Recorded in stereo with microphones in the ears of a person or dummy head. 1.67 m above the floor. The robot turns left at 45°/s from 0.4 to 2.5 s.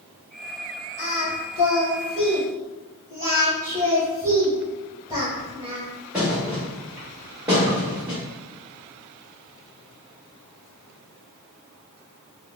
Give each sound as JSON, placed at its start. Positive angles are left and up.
{"t": 1.0, "sound": "singing", "side_deg": 50, "distance_m": 1.7}
{"t": 6.1, "sound": "a thud", "side_deg": -15, "distance_m": 1.5}